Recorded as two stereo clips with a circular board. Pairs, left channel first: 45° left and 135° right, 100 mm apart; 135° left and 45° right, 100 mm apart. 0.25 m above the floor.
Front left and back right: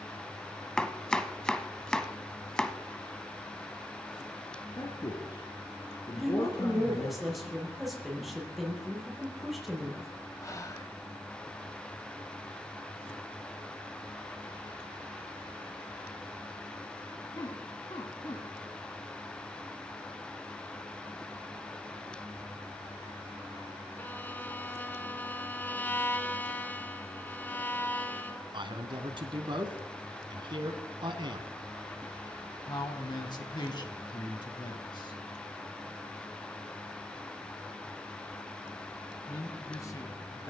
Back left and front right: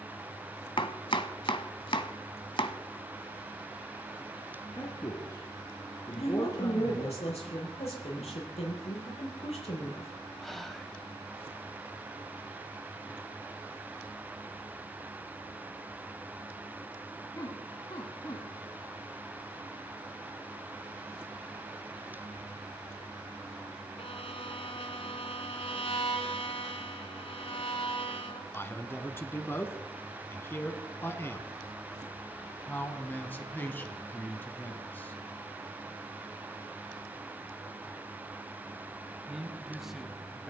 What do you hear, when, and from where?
0.8 s chopping: 125° left, 1.1 m
4.8 s a man speaking: 85° left, 2.5 m
6.2 s a woman speaking: 135° left, 6.5 m
10.4 s whispering: 50° left, 1.3 m
17.4 s laughter: 90° left, 3 m
24.0 s a violin: 115° left, 1.2 m
28.5 s a man speaking: 160° right, 1.9 m
32.7 s a man speaking: 70° left, 2.5 m
39.3 s a man speaking: 40° left, 1.3 m